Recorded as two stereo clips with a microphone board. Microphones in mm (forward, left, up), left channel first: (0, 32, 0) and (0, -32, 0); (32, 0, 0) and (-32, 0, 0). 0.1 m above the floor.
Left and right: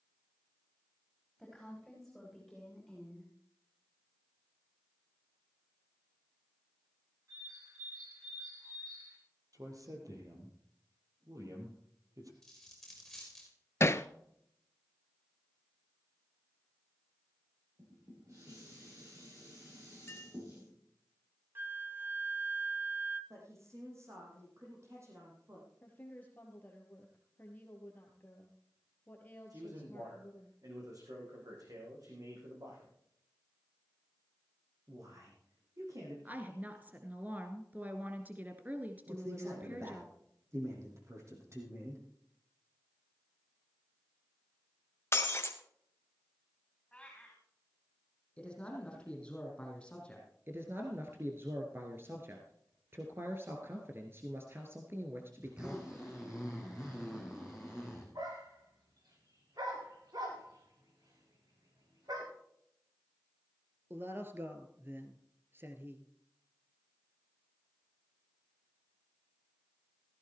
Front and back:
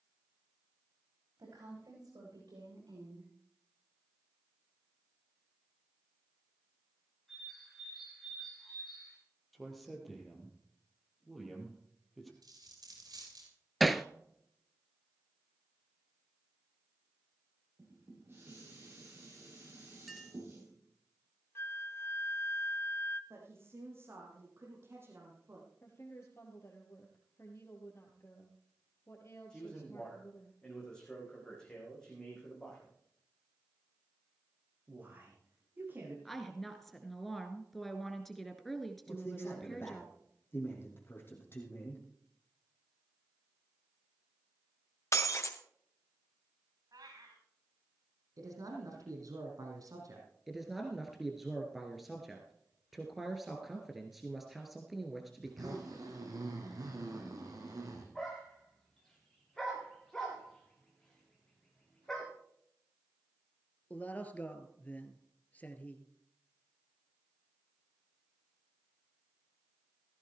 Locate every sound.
1.4 s a woman speaking: 175° left, 7.5 m; by 3.3 s 175° right, 9.5 m
7.3 s a bird: 85° right, 3.5 m
9.5 s a man speaking: 90° right, 3.5 m
12.4 s a dropped coin: straight behind, 7 m
13.8 s hammering: 90° left, 0.5 m
17.8 s dishes clattering: 125° right, 8.5 m
20.1 s a clink: 95° left, 1.4 m
21.6 s a flute: 40° right, 0.5 m
23.3 s a woman speaking: 130° right, 5 m
25.8 s a woman speaking: 35° left, 3 m
29.5 s a man speaking: 80° right, 7.5 m
34.9 s a man speaking: 120° right, 6.5 m
36.2 s a woman speaking: 85° right, 1.3 m
39.1 s a man speaking: 50° right, 5.5 m
45.1 s breaking glass: 40° left, 2.5 m
46.9 s a cat meowing: 165° left, 5 m
48.4 s a man speaking: 165° left, 5 m
50.5 s a man speaking: 95° right, 1.6 m
55.4 s a zipper: 170° right, 3.5 m
58.1 s a dog barking: 85° right, 5.5 m
63.9 s a man speaking: 55° right, 1.6 m